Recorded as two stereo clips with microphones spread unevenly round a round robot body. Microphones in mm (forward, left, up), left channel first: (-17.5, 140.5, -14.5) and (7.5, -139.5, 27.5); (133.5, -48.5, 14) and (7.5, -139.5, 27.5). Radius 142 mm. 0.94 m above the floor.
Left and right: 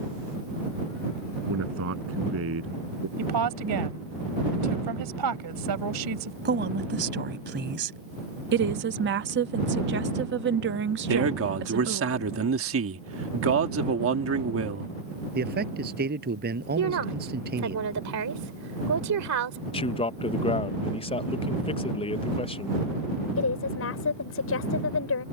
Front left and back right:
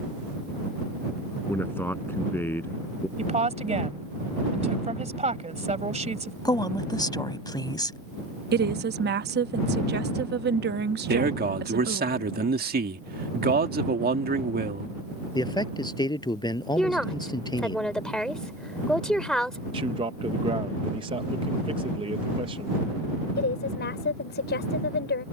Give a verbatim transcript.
when a thought conveyed. He paused again and took from his pocket several sheets of... Go on with the story, please. It is as massive and suggestive of enduring strength. Their gods were sadder than the sea, gods of a wandering will. The effect is stated to have been almost You're not, instantaneous, said one of the Paris. Go to your house. Chu dropped to the ground, and he sat looking fixedly at the question. It is as massive and suggestive of endurance.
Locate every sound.
1.5 s a man speaking: 40° right
3.2 s a woman speaking: 100° right
6.5 s a woman speaking: 30° right
8.5 s a woman speaking: 140° right
11.1 s a man speaking: 130° right
15.3 s a man speaking: 25° right
16.8 s a woman speaking: 50° right
19.7 s a man speaking: 155° left
23.4 s a woman speaking: 50° left